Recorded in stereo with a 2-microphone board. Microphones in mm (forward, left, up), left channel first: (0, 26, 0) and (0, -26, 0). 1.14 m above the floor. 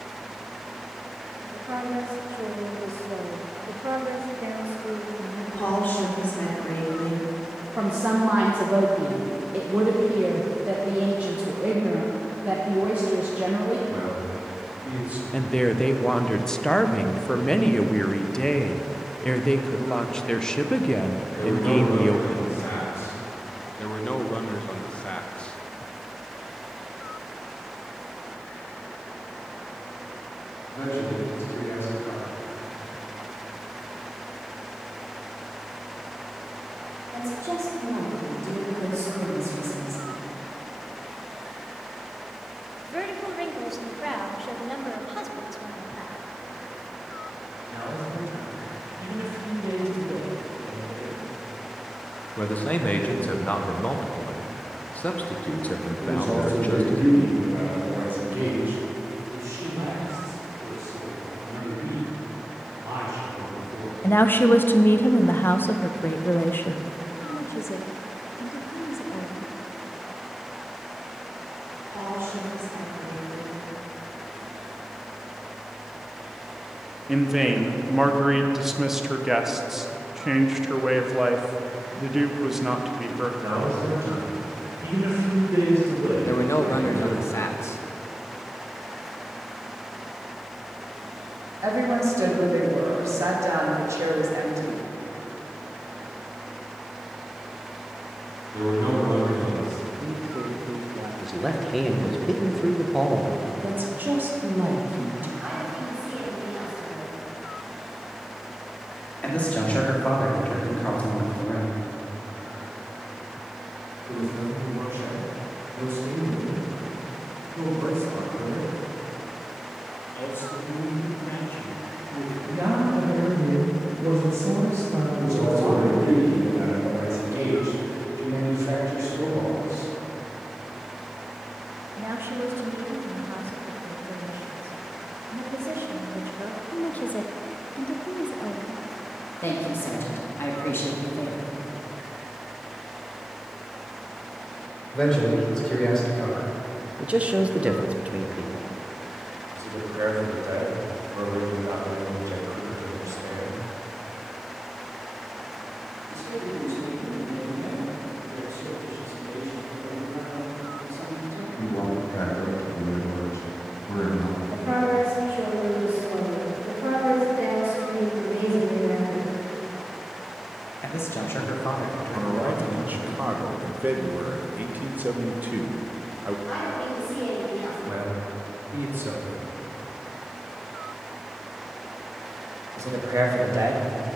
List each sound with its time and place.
1.4 s a woman speaking: 35° right (ahead or behind), 1.8 m; by 5.4 s 20° right (ahead or behind), 1.2 m
5.5 s a woman speaking: 30° left (ahead or behind), 2 m
7.8 s a woman speaking: 30° right (ahead or behind), 0.9 m
13.9 s a man speaking: 30° right (ahead or behind), 2.5 m
15.3 s a woman speaking: 10° left (ahead or behind), 0.5 m
21.4 s a man speaking: 45° left (ahead or behind), 2.5 m
23.8 s a man speaking: 20° left (ahead or behind), 0.7 m
30.7 s a man speaking: 45° left (ahead or behind), 2.5 m
37.1 s a woman speaking: 65° right (ahead or behind), 3 m
42.9 s a woman speaking: 5° right (ahead or behind), 1.0 m
47.7 s a man speaking: 50° right (ahead or behind), 2.5 m
52.4 s a man speaking: 30° left (ahead or behind), 0.8 m
56.0 s a man speaking: 40° right (ahead or behind), 2.5 m
59.3 s a man speaking: 80° right, 3.5 m
64.0 s a woman speaking: 45° left (ahead or behind), 0.6 m
67.2 s a woman speaking: 60° left (ahead or behind), 0.9 m
71.9 s a woman speaking: 55° right (ahead or behind), 3.5 m
77.1 s a man speaking: 5° right (ahead or behind), 0.8 m
83.4 s a man speaking: 60° right (ahead or behind), 1.7 m
86.2 s a man speaking: 60° left (ahead or behind), 0.9 m
91.6 s a woman speaking: 70° right (ahead or behind), 1.8 m
98.5 s a man speaking: 70° right (ahead or behind), 2 m
99.9 s a man speaking: 55° right (ahead or behind), 0.8 m
101.2 s a man speaking: centre (ahead or behind), 1.0 m
103.6 s a woman speaking: 40° right (ahead or behind), 1.4 m
105.4 s a woman speaking: 20° right (ahead or behind), 3.5 m
109.2 s a man speaking: 25° left (ahead or behind), 1.9 m
114.1 s a man speaking: 55° right (ahead or behind), 2.5 m
120.2 s a man speaking: 40° left (ahead or behind), 1.7 m
122.5 s a woman speaking: 65° right (ahead or behind), 1.6 m
125.1 s a man speaking: 80° right, 3.5 m
132.0 s a woman speaking: 50° right (ahead or behind), 1.1 m
136.7 s a woman speaking: 30° left (ahead or behind), 0.6 m
139.4 s a woman speaking: 45° left (ahead or behind), 1.9 m
144.9 s a man speaking: 5° left (ahead or behind), 3.5 m
147.0 s a man speaking: 25° right (ahead or behind), 0.7 m
149.5 s a man speaking: 85° right, 1.7 m
156.1 s a man speaking: 70° right (ahead or behind), 3.5 m
161.6 s a man speaking: 70° left (ahead or behind), 2 m
164.4 s a woman speaking: 45° right (ahead or behind), 3 m
170.8 s a man speaking: 50° left (ahead or behind), 1.3 m
172.1 s a man speaking: 35° right (ahead or behind), 1.0 m
176.5 s a woman speaking: 10° right (ahead or behind), 3.5 m
177.9 s a man speaking: 45° right (ahead or behind), 1.8 m
182.8 s a man speaking: 80° right, 1.6 m